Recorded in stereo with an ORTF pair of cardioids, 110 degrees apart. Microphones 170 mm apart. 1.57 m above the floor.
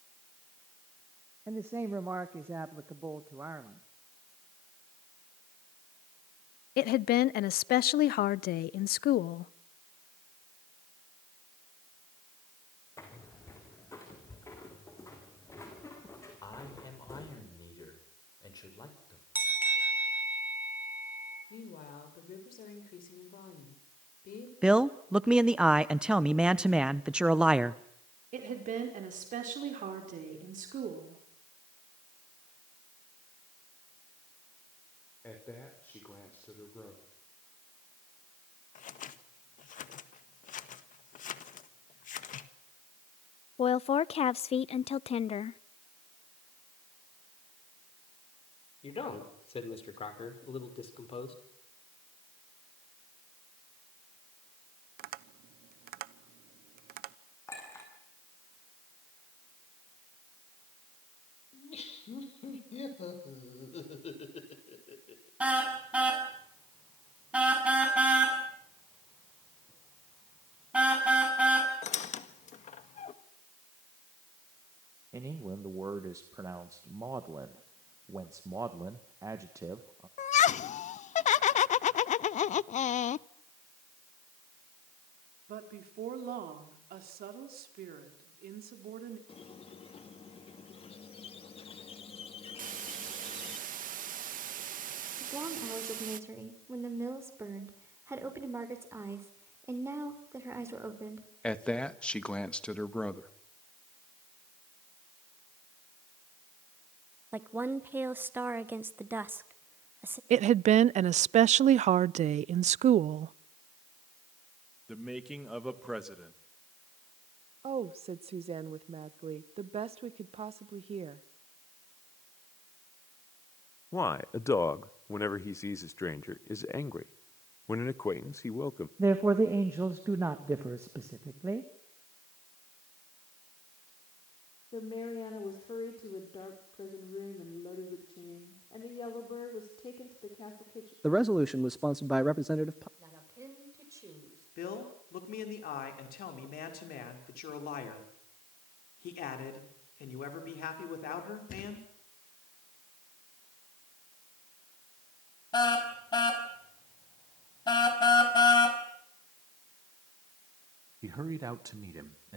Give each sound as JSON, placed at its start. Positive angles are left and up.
{"t": 1.5, "sound": "a man speaking", "azimuth_deg": -15, "distance_m": 1.5}
{"t": 6.8, "sound": "a woman speaking", "azimuth_deg": 65, "distance_m": 0.7}
{"t": 13.0, "sound": "footsteps", "azimuth_deg": 20, "distance_m": 6.0}
{"t": 16.4, "sound": "a man speaking", "azimuth_deg": 25, "distance_m": 7.0}
{"t": 19.4, "sound": "a bell", "azimuth_deg": -10, "distance_m": 7.5}
{"t": 21.5, "sound": "a woman speaking", "azimuth_deg": 60, "distance_m": 7.0}
{"t": 24.6, "sound": "a man speaking", "azimuth_deg": -5, "distance_m": 0.9}
{"t": 28.3, "sound": "a woman speaking", "azimuth_deg": -50, "distance_m": 5.0}
{"t": 35.2, "sound": "a man speaking", "azimuth_deg": 10, "distance_m": 5.5}
{"t": 38.8, "sound": "scissors", "azimuth_deg": 50, "distance_m": 1.8}
{"t": 43.6, "sound": "a woman speaking", "azimuth_deg": 40, "distance_m": 0.6}
{"t": 48.8, "sound": "a man speaking", "azimuth_deg": 35, "distance_m": 6.0}
{"t": 55.0, "sound": "tapping", "azimuth_deg": -65, "distance_m": 1.0}
{"t": 57.5, "sound": "a clink", "azimuth_deg": 15, "distance_m": 9.5}
{"t": 61.5, "sound": "laughter", "azimuth_deg": 40, "distance_m": 6.5}
{"t": 65.4, "sound": "a car horn", "azimuth_deg": -5, "distance_m": 8.0}
{"t": 71.8, "sound": "a squeak", "azimuth_deg": 45, "distance_m": 1.7}
{"t": 75.1, "sound": "a man speaking", "azimuth_deg": -20, "distance_m": 1.7}
{"t": 80.2, "sound": "laughter", "azimuth_deg": 45, "distance_m": 0.7}
{"t": 85.5, "sound": "a woman speaking", "azimuth_deg": -65, "distance_m": 4.5}
{"t": 89.3, "sound": "a squeak", "azimuth_deg": 35, "distance_m": 2.0}
{"t": 92.6, "sound": "a hiss", "azimuth_deg": -55, "distance_m": 1.6}
{"t": 95.2, "sound": "a woman speaking", "azimuth_deg": -15, "distance_m": 5.5}
{"t": 101.4, "sound": "a man speaking", "azimuth_deg": 5, "distance_m": 1.9}
{"t": 107.3, "sound": "a woman speaking", "azimuth_deg": -10, "distance_m": 1.6}
{"t": 110.3, "sound": "a woman speaking", "azimuth_deg": -45, "distance_m": 0.5}
{"t": 114.9, "sound": "a man speaking", "azimuth_deg": -5, "distance_m": 2.5}
{"t": 117.6, "sound": "a woman speaking", "azimuth_deg": -35, "distance_m": 1.6}
{"t": 123.9, "sound": "a man speaking", "azimuth_deg": 15, "distance_m": 1.0}
{"t": 129.0, "sound": "a man speaking", "azimuth_deg": -15, "distance_m": 1.9}
{"t": 134.7, "sound": "a woman speaking", "azimuth_deg": 30, "distance_m": 4.5}
{"t": 141.0, "sound": "a man speaking", "azimuth_deg": 0, "distance_m": 0.6}
{"t": 143.0, "sound": "a woman speaking", "azimuth_deg": -20, "distance_m": 8.5}
{"t": 144.6, "sound": "a man speaking", "azimuth_deg": 65, "distance_m": 6.0}
{"t": 151.5, "sound": "a thud", "azimuth_deg": 55, "distance_m": 6.5}
{"t": 155.5, "sound": "a car horn", "azimuth_deg": 25, "distance_m": 5.5}
{"t": 161.0, "sound": "a man speaking", "azimuth_deg": -20, "distance_m": 1.7}